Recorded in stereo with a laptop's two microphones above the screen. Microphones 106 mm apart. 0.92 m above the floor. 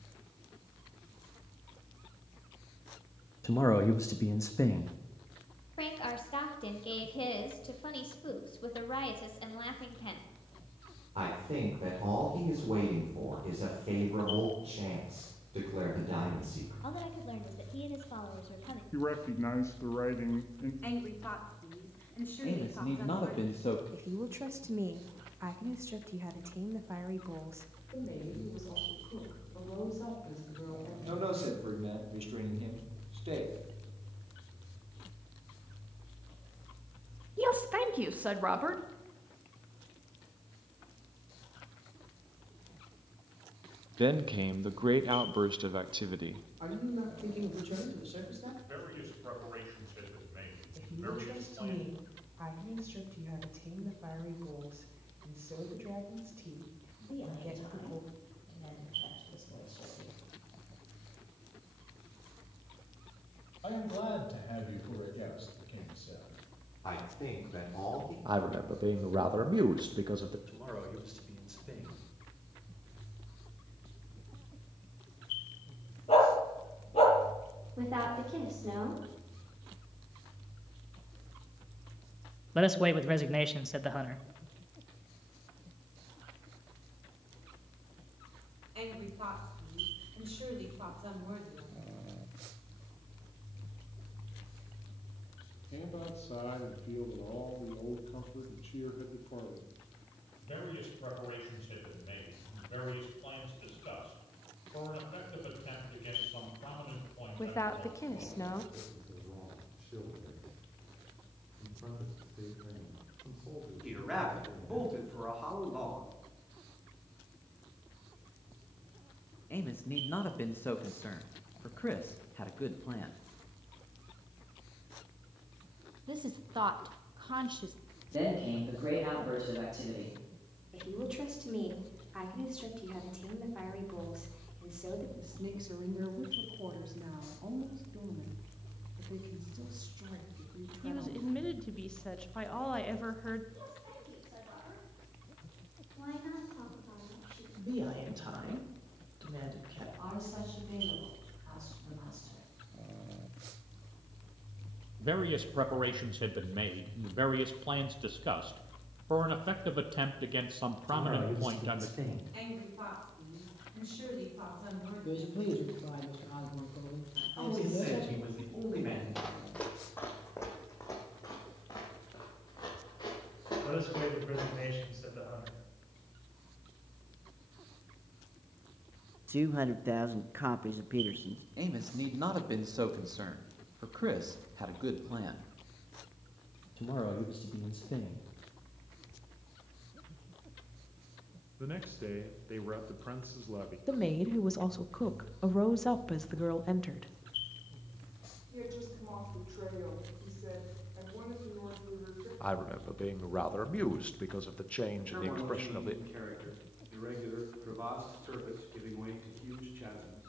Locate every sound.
3.4 s a man speaking: 30° left (ahead or behind), 0.8 m
5.8 s a woman speaking: 55° left (ahead or behind), 1.4 m
11.2 s a man speaking: 85° right, 2.5 m
16.8 s a woman speaking: 70° left (ahead or behind), 1.4 m
18.9 s a man speaking: 30° left (ahead or behind), 0.9 m
20.8 s a woman speaking: 20° left (ahead or behind), 1.7 m
22.4 s a man speaking: 75° left (ahead or behind), 0.9 m
23.9 s a woman speaking: 25° right (ahead or behind), 0.8 m
27.9 s a woman speaking: 30° left (ahead or behind), 4 m
31.1 s a man speaking: 70° right (ahead or behind), 2 m
37.4 s a woman speaking: 15° right (ahead or behind), 1.2 m
44.0 s a man speaking: 50° right (ahead or behind), 0.6 m
46.6 s a man speaking: 85° right, 2.5 m
48.6 s a man speaking: 30° right (ahead or behind), 4.5 m
50.8 s a woman speaking: 25° right (ahead or behind), 3.5 m
57.0 s a woman speaking: 70° left (ahead or behind), 4 m
63.6 s a man speaking: 70° left (ahead or behind), 5.5 m
66.8 s a man speaking: 50° left (ahead or behind), 2.5 m
68.2 s a man speaking: 45° right (ahead or behind), 0.8 m
70.5 s a man speaking: 5° right (ahead or behind), 3 m
76.1 s a dog barking: 85° left, 5 m
77.8 s a woman speaking: 35° right (ahead or behind), 3 m
82.5 s a man speaking: 5° right (ahead or behind), 0.7 m
88.8 s a woman speaking: 65° right (ahead or behind), 3.5 m
95.7 s a man speaking: 75° left (ahead or behind), 1.5 m
100.4 s a man speaking: 75° left (ahead or behind), 6 m
107.4 s a woman speaking: 30° left (ahead or behind), 1.2 m
108.7 s a man speaking: 5° right (ahead or behind), 2 m
113.8 s a man speaking: 5° right (ahead or behind), 2.5 m
119.5 s a man speaking: 20° left (ahead or behind), 0.9 m
126.1 s a woman speaking: 45° right (ahead or behind), 0.8 m
128.1 s a man speaking: 35° right (ahead or behind), 2 m
130.7 s a woman speaking: 10° right (ahead or behind), 1.9 m
135.2 s a woman speaking: 40° right (ahead or behind), 2.5 m
140.8 s a woman speaking: 10° left (ahead or behind), 0.9 m
143.5 s a woman speaking: 45° right (ahead or behind), 8 m
145.9 s a woman speaking: 15° left (ahead or behind), 4.5 m
147.6 s a woman speaking: 40° right (ahead or behind), 3.5 m
150.0 s a woman speaking: 30° right (ahead or behind), 6.5 m
155.0 s a man speaking: 50° right (ahead or behind), 0.8 m
160.9 s a man speaking: 30° right (ahead or behind), 1.8 m
162.3 s a woman speaking: 60° right (ahead or behind), 7.5 m
165.1 s a man speaking: 55° left (ahead or behind), 1.3 m
167.2 s a man speaking: 15° right (ahead or behind), 6 m
169.2 s running footsteps: centre (ahead or behind), 1.2 m; by 174.6 s 45° left (ahead or behind), 5.5 m
173.6 s a man speaking: 5° left (ahead or behind), 5.5 m
179.3 s a man speaking: 20° right (ahead or behind), 0.6 m
181.6 s a man speaking: 40° right (ahead or behind), 1.1 m
186.8 s a man speaking: 55° left (ahead or behind), 0.8 m
191.6 s a man speaking: 20° right (ahead or behind), 0.8 m
193.9 s a woman speaking: 5° left (ahead or behind), 0.5 m
198.5 s a woman speaking: 35° right (ahead or behind), 3.5 m
202.4 s a man speaking: 10° left (ahead or behind), 0.7 m
205.0 s a man speaking: 20° right (ahead or behind), 2.5 m